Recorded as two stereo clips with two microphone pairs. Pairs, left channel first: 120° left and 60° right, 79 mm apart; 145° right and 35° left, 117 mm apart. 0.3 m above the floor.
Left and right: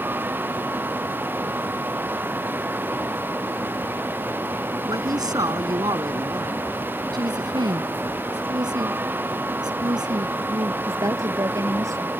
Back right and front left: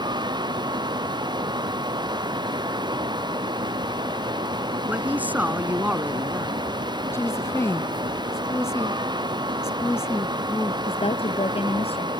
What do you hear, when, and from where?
4.9 s a woman speaking: 35° right
7.1 s a woman speaking: 75° right
10.9 s a woman speaking: 110° right